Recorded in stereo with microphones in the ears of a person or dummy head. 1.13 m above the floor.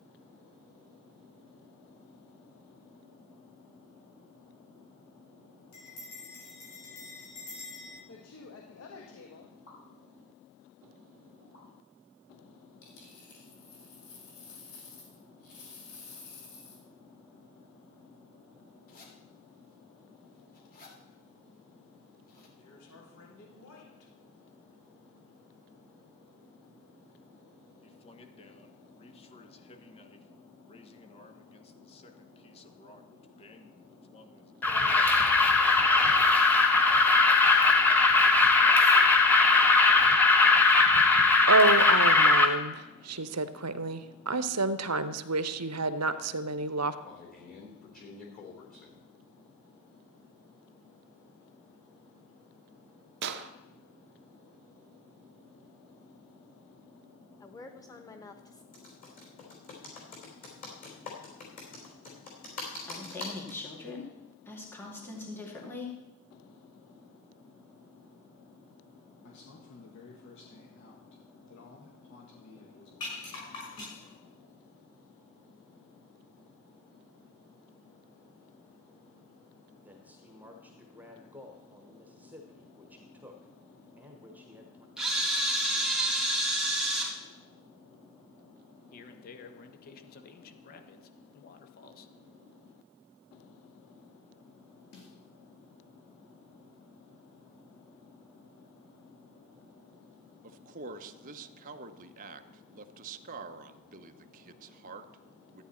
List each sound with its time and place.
5.7 s a bell: 85° left, 6.5 m
8.1 s a woman speaking: 75° left (ahead or behind), 1.5 m
9.7 s a pop: 70° left (ahead or behind), 6.5 m
12.8 s a dropped coin: 50° left (ahead or behind), 2.5 m
18.9 s a zipper: 50° left (ahead or behind), 3 m
22.6 s a man speaking: 75° left (ahead or behind), 3 m
27.8 s a man speaking: 35° left (ahead or behind), 1.4 m
34.6 s an alarm: 10° left (ahead or behind), 1.1 m
41.5 s a woman speaking: 80° right, 0.8 m
47.0 s a man speaking: 45° left (ahead or behind), 3 m
53.2 s an explosion: 60° right (ahead or behind), 0.8 m
57.4 s a woman speaking: 15° left (ahead or behind), 1.1 m
58.7 s typing on a keyboard: 40° left (ahead or behind), 3 m
62.9 s a woman speaking: 15° left (ahead or behind), 2.5 m
69.2 s a man speaking: 60° left (ahead or behind), 1.5 m
73.0 s a rattle: 35° left (ahead or behind), 6 m
79.8 s a man speaking: 10° right (ahead or behind), 0.9 m
85.0 s a camera shutter: 5° right (ahead or behind), 1.8 m
88.9 s a man speaking: 50° left (ahead or behind), 1.4 m
94.9 s a snare drum: 65° left (ahead or behind), 3.5 m
100.4 s a man speaking: 45° right (ahead or behind), 0.6 m